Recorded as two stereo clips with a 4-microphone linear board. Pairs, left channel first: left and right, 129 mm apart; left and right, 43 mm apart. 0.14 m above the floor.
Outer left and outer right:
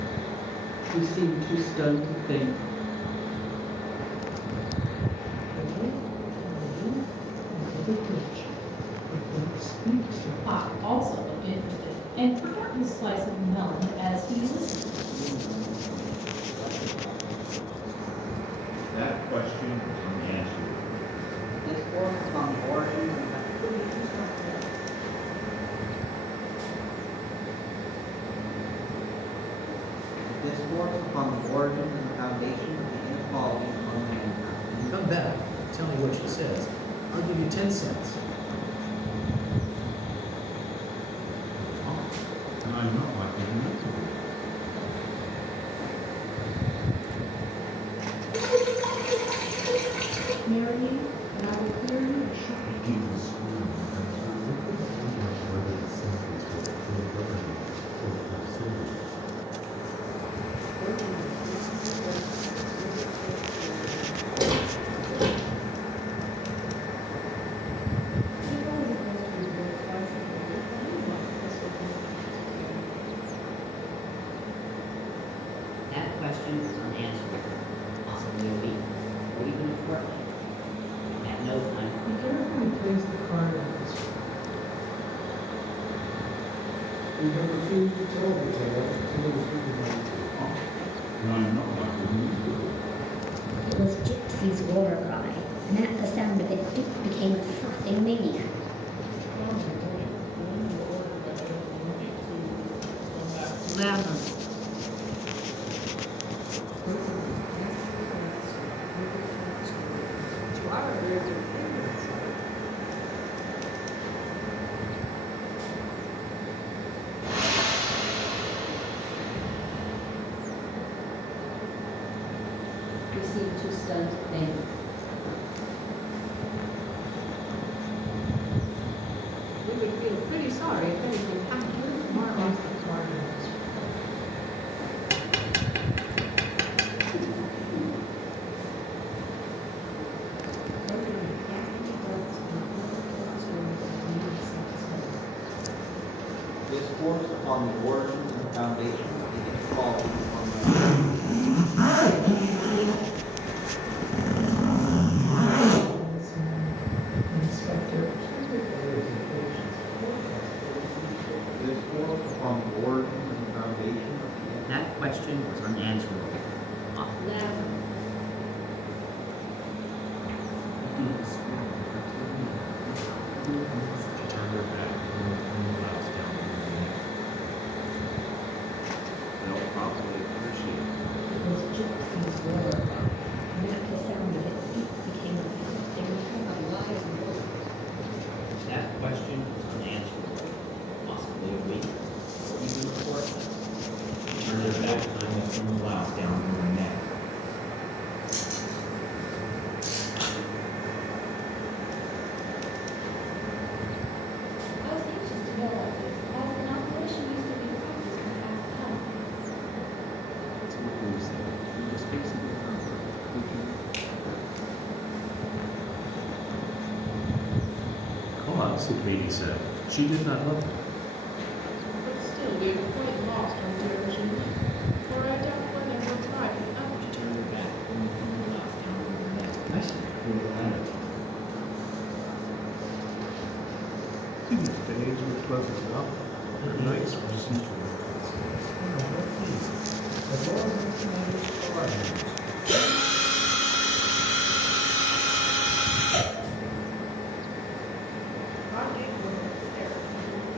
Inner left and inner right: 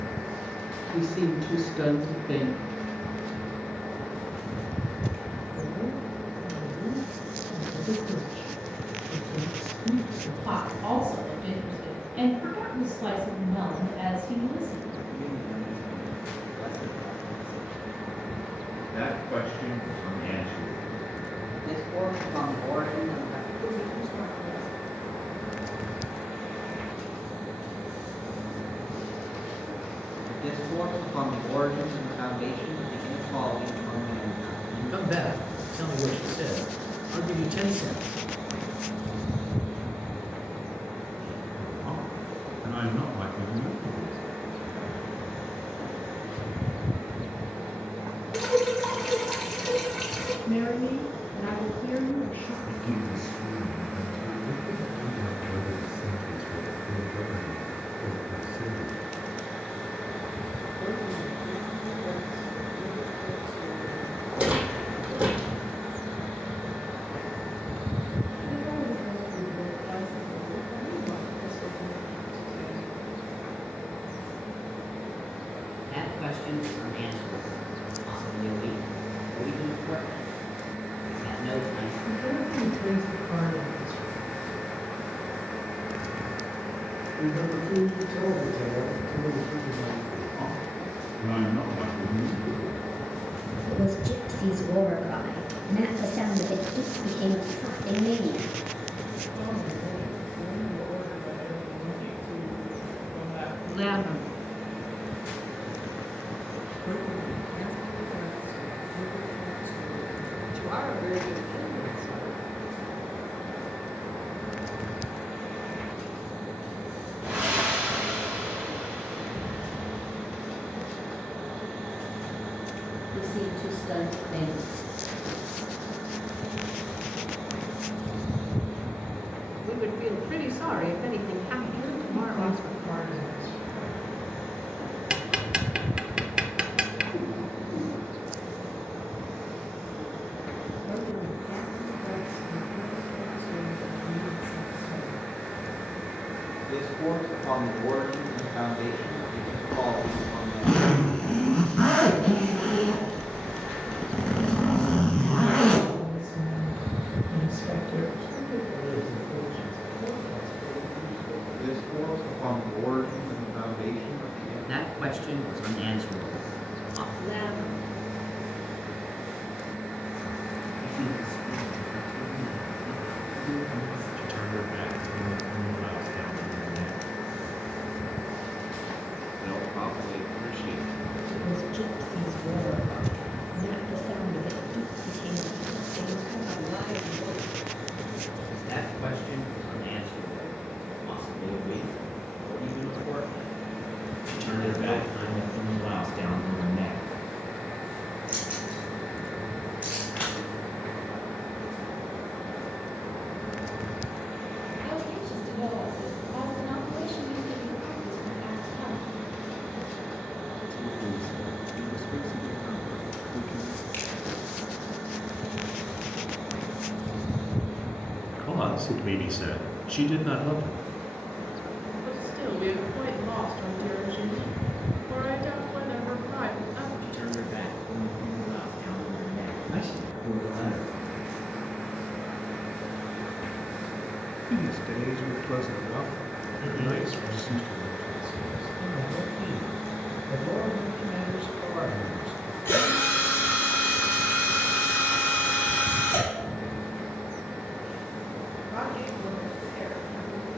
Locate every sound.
0.9 s a woman speaking: 10° left (ahead or behind), 1.3 m
5.5 s a woman speaking: 5° left (ahead or behind), 3.5 m
10.4 s a woman speaking: 30° right (ahead or behind), 4.5 m
15.1 s a man speaking: 50° left (ahead or behind), 1.8 m
18.9 s a man speaking: 40° left (ahead or behind), 1.7 m
21.5 s a man speaking: centre (ahead or behind), 4.5 m
23.5 s a woman speaking: 15° left (ahead or behind), 3 m
30.3 s a man speaking: 25° left (ahead or behind), 1.5 m
34.7 s a man speaking: 25° right (ahead or behind), 1.6 m
41.6 s a man speaking: 35° right (ahead or behind), 1.8 m
48.3 s dripping: 10° left (ahead or behind), 1.3 m
50.5 s a woman speaking: 40° left (ahead or behind), 1.7 m
52.7 s a man speaking: 10° left (ahead or behind), 1.8 m
54.5 s a man speaking: 25° right (ahead or behind), 1.5 m
60.8 s a woman speaking: 25° left (ahead or behind), 1.9 m
64.3 s a rattle: 30° right (ahead or behind), 2.0 m
68.4 s a woman speaking: 40° right (ahead or behind), 2 m
70.7 s a woman speaking: 60° left (ahead or behind), 3 m
75.9 s a man speaking: 20° left (ahead or behind), 3.5 m
82.0 s a woman speaking: 25° right (ahead or behind), 2.5 m
87.2 s a man speaking: 20° right (ahead or behind), 3 m
90.1 s a man speaking: 45° left (ahead or behind), 3 m
93.7 s a woman speaking: centre (ahead or behind), 2 m
99.2 s a woman speaking: 55° left (ahead or behind), 2.5 m
103.7 s a woman speaking: 5° left (ahead or behind), 1.1 m
106.8 s a woman speaking: 50° left (ahead or behind), 1.7 m
110.5 s a woman speaking: 25° right (ahead or behind), 1.2 m
117.2 s breathing: 20° right (ahead or behind), 2 m
123.1 s a woman speaking: 15° left (ahead or behind), 2.5 m
129.7 s a woman speaking: 30° right (ahead or behind), 1.2 m
131.6 s a woman speaking: 40° left (ahead or behind), 3.5 m
135.1 s ticking: 20° right (ahead or behind), 0.7 m
137.1 s a whoosh: 80° left, 3 m
140.9 s a woman speaking: 55° left (ahead or behind), 2.5 m
146.6 s a man speaking: 45° left (ahead or behind), 3.5 m
149.7 s a zipper: 20° left (ahead or behind), 1.6 m
155.9 s a woman speaking: 25° right (ahead or behind), 4 m
158.1 s a woman speaking: 35° left (ahead or behind), 3.5 m
161.4 s a man speaking: 15° left (ahead or behind), 1.7 m
164.7 s a man speaking: 10° right (ahead or behind), 1.5 m
167.2 s a woman speaking: 35° left (ahead or behind), 3 m
170.8 s a man speaking: 20° left (ahead or behind), 1.8 m
174.2 s a man speaking: 25° right (ahead or behind), 1.4 m
179.4 s a man speaking: 20° left (ahead or behind), 1.2 m
181.3 s a woman speaking: 10° left (ahead or behind), 2.5 m
186.2 s a man speaking: 30° right (ahead or behind), 2.5 m
188.7 s a man speaking: 60° left (ahead or behind), 3 m
194.3 s a man speaking: 10° left (ahead or behind), 3 m
198.3 s keys jangling: 30° right (ahead or behind), 5 m
200.2 s a camera shutter: 45° left (ahead or behind), 2.5 m
204.8 s a woman speaking: 5° left (ahead or behind), 4.5 m
210.7 s a man speaking: 30° left (ahead or behind), 1.2 m
213.9 s a finger snap: 60° left (ahead or behind), 2.5 m
218.4 s a man speaking: 25° left (ahead or behind), 1.3 m
222.1 s a woman speaking: 40° right (ahead or behind), 1.4 m
227.0 s a man speaking: 50° left (ahead or behind), 1.8 m
229.7 s a man speaking: 35° right (ahead or behind), 4.5 m
234.5 s a man speaking: 15° left (ahead or behind), 1.1 m
236.6 s a man speaking: 25° right (ahead or behind), 1.7 m
242.7 s a drill: 70° left (ahead or behind), 3 m
248.7 s a woman speaking: 10° left (ahead or behind), 3 m